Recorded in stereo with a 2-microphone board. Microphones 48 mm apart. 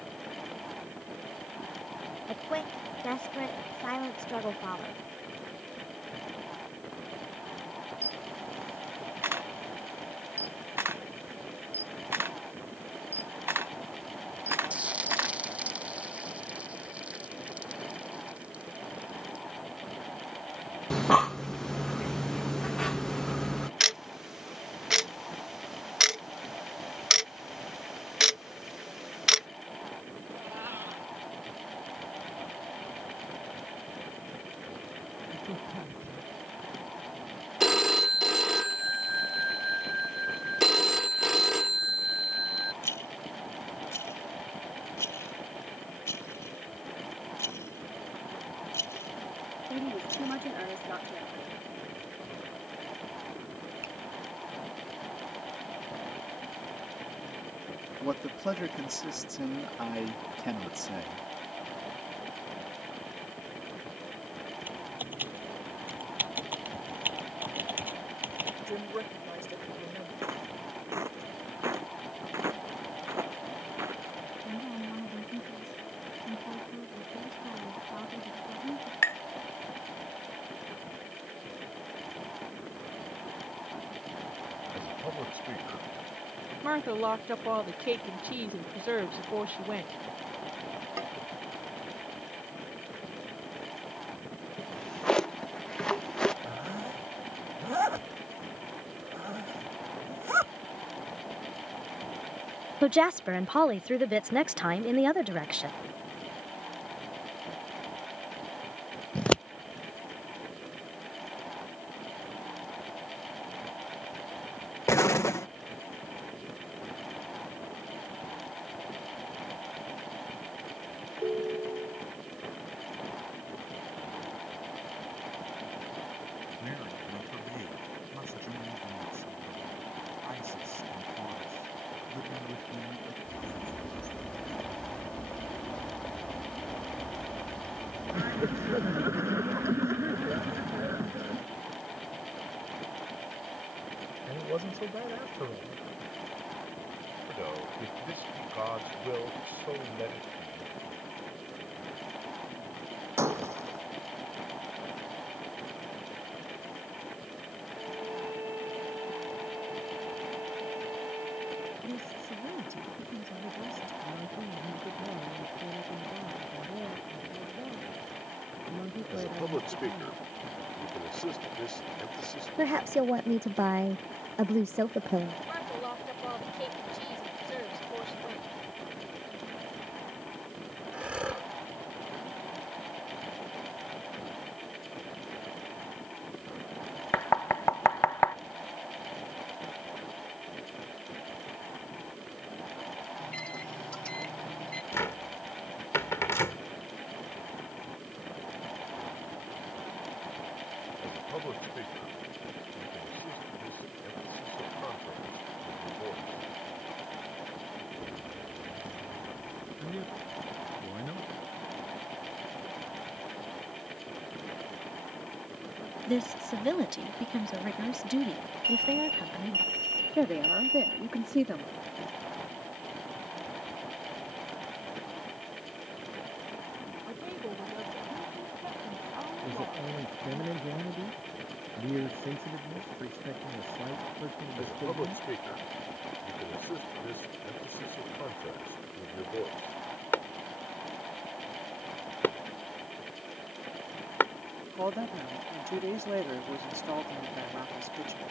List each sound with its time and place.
2.3 s a woman speaking: 20° left (ahead or behind)
8.0 s a camera shutter: 55° right (ahead or behind)
14.7 s frying: 30° right (ahead or behind)
20.9 s breathing: 10° left (ahead or behind)
23.8 s ticking: 10° right (ahead or behind)
30.3 s a cat meowing: 50° right (ahead or behind)
35.3 s a crack: 60° right (ahead or behind)
37.6 s a phone ringing: 5° right (ahead or behind)
42.8 s a rattle: 70° left (ahead or behind)
49.7 s a woman speaking: 50° right (ahead or behind)
53.8 s a finger snap: 85° right
58.0 s a man speaking: 5° right (ahead or behind)
64.7 s typing on a keyboard: 45° right (ahead or behind)
68.7 s a woman speaking: 65° right (ahead or behind)
70.2 s footsteps: 80° right; by 74.2 s 60° right (ahead or behind)
74.5 s a woman speaking: 5° right (ahead or behind)
79.0 s tapping: 70° left (ahead or behind)
84.7 s a man speaking: 30° right (ahead or behind)
86.6 s a woman speaking: 30° right (ahead or behind)
91.0 s a cowbell: 75° right (ahead or behind)
94.6 s a drawer: 15° left (ahead or behind)
96.4 s a zipper: 65° right (ahead or behind)
102.8 s a woman speaking: 20° right (ahead or behind)
109.2 s scissors: 25° left (ahead or behind)
114.9 s an explosion: 80° left
121.2 s a ringtone: 55° right (ahead or behind)
126.6 s a man speaking: 65° right (ahead or behind)
133.2 s a bird: 25° left (ahead or behind)
138.1 s laughter: 75° right (ahead or behind)
144.3 s a man speaking: 70° right (ahead or behind)
147.3 s a man speaking: 40° right (ahead or behind)
153.2 s breaking glass: 70° right (ahead or behind)
157.7 s a violin: 55° right (ahead or behind)
161.8 s a woman speaking: 80° right
164.0 s a woman speaking: 55° right (ahead or behind)
169.1 s a man speaking: 15° left (ahead or behind)
172.6 s a woman speaking: 65° right (ahead or behind)
175.5 s a woman speaking: 10° left (ahead or behind)
180.9 s breathing: 25° right (ahead or behind)
187.1 s knocking: 65° left (ahead or behind)
193.2 s a microwave: 25° left (ahead or behind)
194.9 s a cupboard door: 70° left (ahead or behind)
201.0 s a man speaking: 40° left (ahead or behind)
208.0 s a bird: 30° right (ahead or behind)
209.8 s a man speaking: 25° right (ahead or behind)
216.1 s a woman speaking: 10° right (ahead or behind)
218.6 s an alarm: 70° right (ahead or behind)
220.2 s a woman speaking: 5° right (ahead or behind)
227.1 s a woman speaking: 45° right (ahead or behind)
229.4 s a man speaking: 55° right (ahead or behind)
234.6 s a man speaking: 50° left (ahead or behind)
240.1 s a clap: 50° left (ahead or behind)
244.6 s a woman speaking: 80° right